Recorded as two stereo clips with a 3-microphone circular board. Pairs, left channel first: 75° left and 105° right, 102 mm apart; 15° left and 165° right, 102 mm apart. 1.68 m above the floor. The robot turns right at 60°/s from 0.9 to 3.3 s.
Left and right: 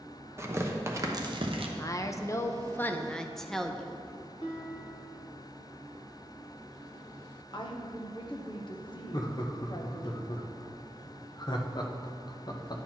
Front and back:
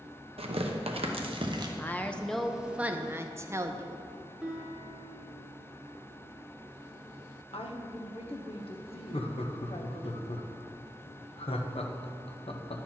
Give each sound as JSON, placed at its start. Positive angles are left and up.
{"t": 0.4, "sound": "tearing paper", "azimuth_deg": -165, "distance_m": 0.9}
{"t": 1.8, "sound": "a woman speaking", "azimuth_deg": 65, "distance_m": 0.6}
{"t": 4.4, "sound": "a guitar", "azimuth_deg": 110, "distance_m": 1.3}
{"t": 7.5, "sound": "a woman speaking", "azimuth_deg": 35, "distance_m": 1.1}
{"t": 9.1, "sound": "laughter", "azimuth_deg": 30, "distance_m": 1.0}